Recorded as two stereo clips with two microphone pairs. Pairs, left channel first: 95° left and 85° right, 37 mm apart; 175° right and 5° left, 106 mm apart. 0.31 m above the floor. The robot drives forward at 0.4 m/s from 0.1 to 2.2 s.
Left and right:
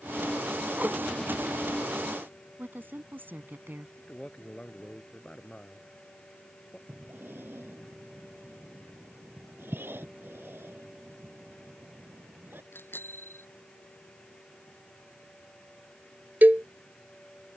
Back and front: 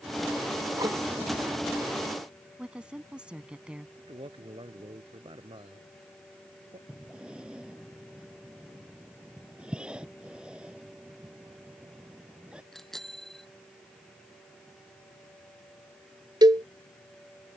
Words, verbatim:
With a simple circuit there. After walking along the road for about a mile.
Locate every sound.
0.8 s a whoosh: 45° right
2.6 s a woman speaking: 75° right
4.0 s a man speaking: 35° left
6.9 s breathing: 75° right
12.7 s a bicycle bell: 95° left
16.4 s a cowbell: 45° right